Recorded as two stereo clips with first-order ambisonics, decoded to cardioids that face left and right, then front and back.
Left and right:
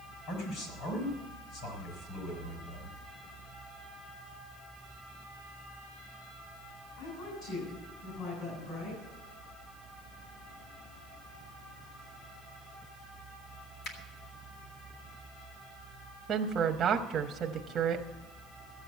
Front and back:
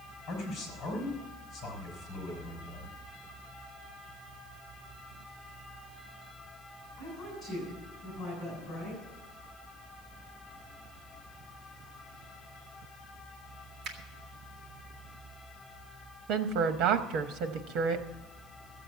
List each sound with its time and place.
0.3 s a man speaking: 55° left, 5 m
7.0 s a woman speaking: 60° left, 9.5 m
13.8 s a finger snap: 135° left, 2 m
16.3 s a woman speaking: 155° right, 0.9 m